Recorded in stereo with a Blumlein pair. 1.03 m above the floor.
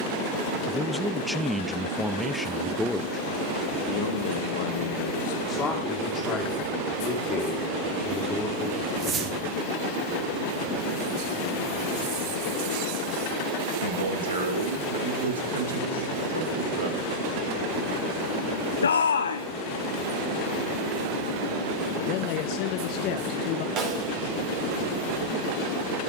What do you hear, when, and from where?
0.7 s a man speaking: 5° left, 0.5 m
3.9 s a man speaking: 50° left, 1.7 m
5.5 s a man speaking: 15° left, 2.5 m
9.0 s a whoosh: 25° right, 1.6 m
13.8 s a man speaking: 70° right, 3 m
18.8 s a shout: 70° left, 0.6 m
22.1 s a man speaking: 40° left, 0.7 m
23.8 s a snare drum: 35° right, 3.5 m